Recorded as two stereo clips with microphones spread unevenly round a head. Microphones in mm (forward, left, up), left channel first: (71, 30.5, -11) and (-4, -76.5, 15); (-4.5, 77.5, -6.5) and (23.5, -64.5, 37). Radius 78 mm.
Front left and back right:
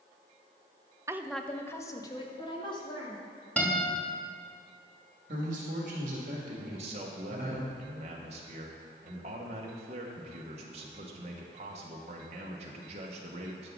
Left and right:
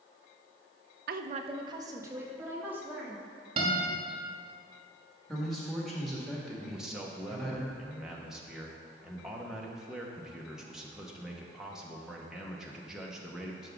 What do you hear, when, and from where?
1.1 s a woman speaking: 55° right, 0.6 m; by 3.2 s 5° left, 2.5 m
3.6 s a guitar: 20° right, 2.5 m
5.3 s a man speaking: 170° right, 1.8 m
6.6 s a man speaking: 175° right, 1.0 m